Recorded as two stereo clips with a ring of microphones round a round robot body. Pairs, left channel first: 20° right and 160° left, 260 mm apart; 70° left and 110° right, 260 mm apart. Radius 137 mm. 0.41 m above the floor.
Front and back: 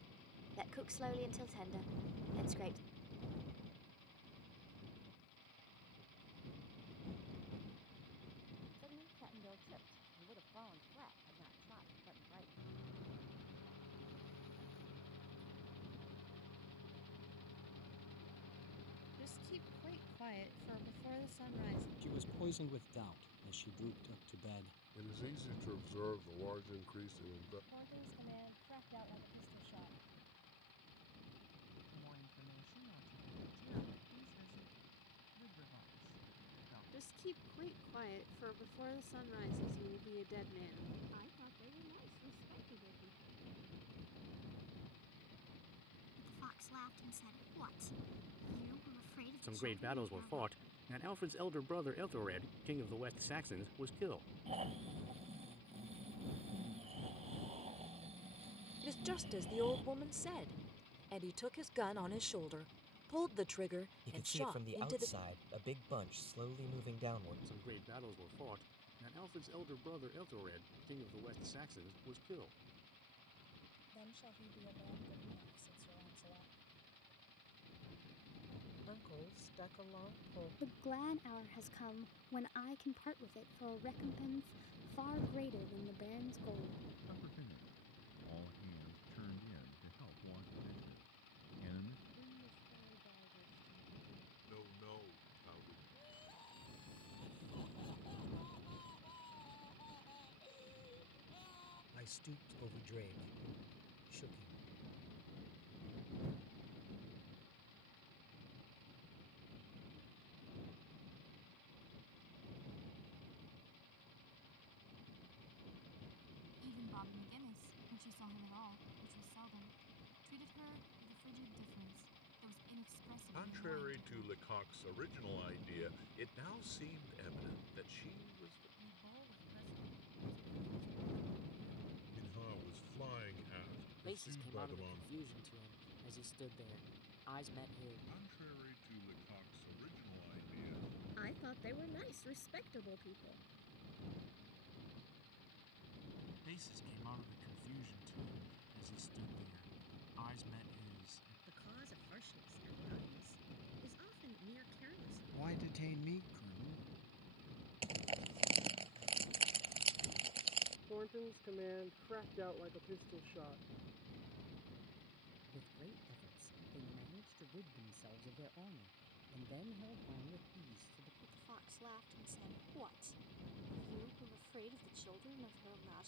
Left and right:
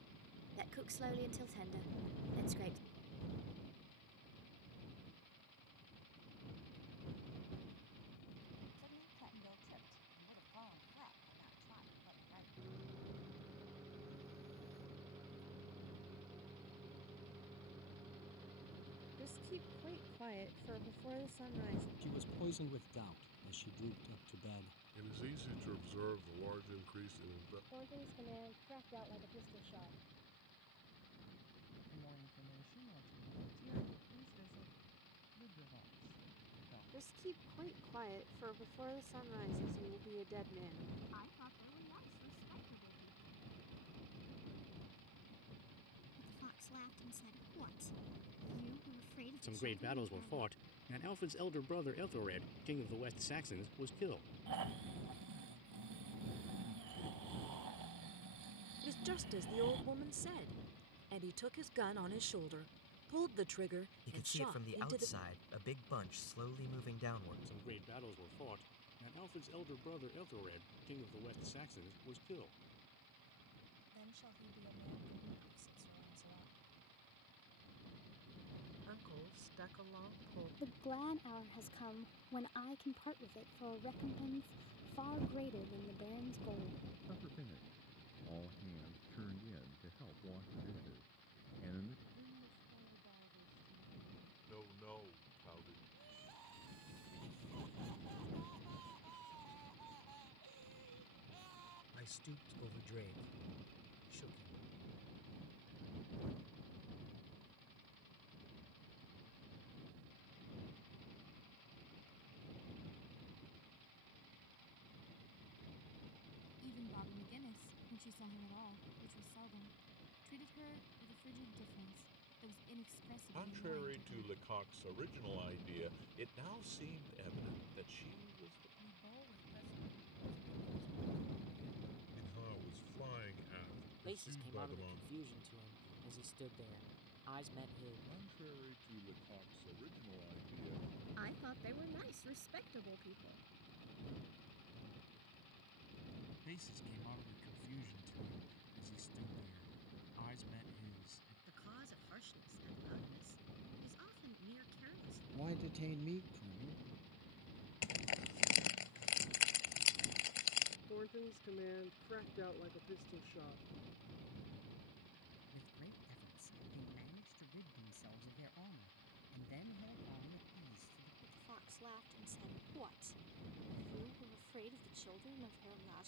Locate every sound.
0.6 s a woman speaking: 120° right
8.8 s a woman speaking: 70° left
12.6 s a microwave: 35° right
19.2 s a woman speaking: 30° right
22.0 s a man speaking: 25° left
24.9 s a man speaking: 95° right
27.7 s a woman speaking: 160° left
31.9 s a woman speaking: 10° left
36.9 s a woman speaking: 40° right
41.1 s a woman speaking: 95° left
46.2 s a woman speaking: 5° left
49.4 s a man speaking: 80° left
54.5 s snoring: 135° right
58.8 s a woman speaking: 115° right
64.1 s a man speaking: 90° left
67.5 s a man speaking: 100° left
73.9 s a woman speaking: 95° right
78.9 s a woman speaking: 90° right
80.6 s a woman speaking: 15° left
87.1 s a man speaking: 15° right
92.1 s a woman speaking: 75° right
94.5 s a man speaking: 15° right
95.9 s crying: 95° right
101.9 s a man speaking: 30° left
116.6 s a woman speaking: 125° left
123.3 s a man speaking: 55° right
128.8 s a woman speaking: 120° left
132.2 s a man speaking: 25° left
134.1 s a man speaking: 70° right
138.1 s a man speaking: 40° right
141.2 s a woman speaking: 75° right
146.4 s a man speaking: 10° left
151.5 s a woman speaking: 150° right
155.3 s a man speaking: 45° right
157.8 s crushing: 85° left
160.9 s a woman speaking: 75° left
165.5 s a man speaking: 85° left
171.2 s a woman speaking: 155° right